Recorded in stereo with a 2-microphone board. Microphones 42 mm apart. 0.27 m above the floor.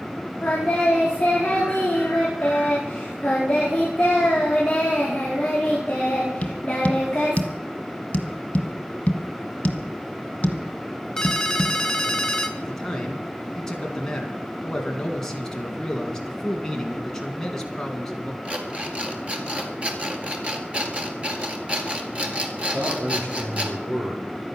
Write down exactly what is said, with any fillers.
However, no one seems to have realized the full meaning of the tremendous problems involved. Stop understanding the word.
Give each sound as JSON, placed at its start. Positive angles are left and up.
{"t": 0.4, "sound": "singing", "side_deg": 20, "distance_m": 9.5}
{"t": 6.4, "sound": "tapping", "side_deg": 35, "distance_m": 1.3}
{"t": 11.2, "sound": "a ringtone", "side_deg": 15, "distance_m": 1.3}
{"t": 12.6, "sound": "a man speaking", "side_deg": 10, "distance_m": 3.0}
{"t": 18.4, "sound": "an alarm clock", "side_deg": -35, "distance_m": 2.0}
{"t": 22.7, "sound": "a man speaking", "side_deg": -60, "distance_m": 5.5}